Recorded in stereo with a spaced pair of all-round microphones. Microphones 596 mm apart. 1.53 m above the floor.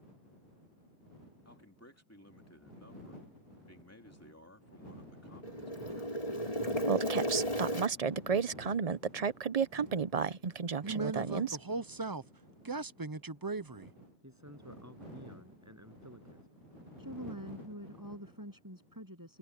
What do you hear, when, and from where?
1.4 s a man speaking: 25° left (ahead or behind)
5.4 s boiling: 85° left
6.9 s a woman speaking: 80° right
10.8 s a man speaking: 35° right (ahead or behind)
14.2 s a man speaking: 25° right (ahead or behind)
17.0 s a woman speaking: 35° right (ahead or behind)